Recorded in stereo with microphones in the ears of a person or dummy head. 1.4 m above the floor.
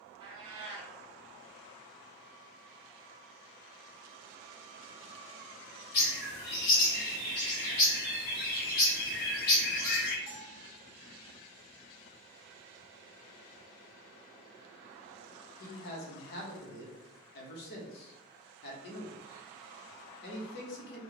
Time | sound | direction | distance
0.2 | a cat meowing | 35° right (ahead or behind) | 1.2 m
5.9 | a bird | 45° left (ahead or behind) | 1.1 m
10.3 | a bell | 50° left (ahead or behind) | 1.9 m
15.6 | a man speaking | 60° left (ahead or behind) | 1.3 m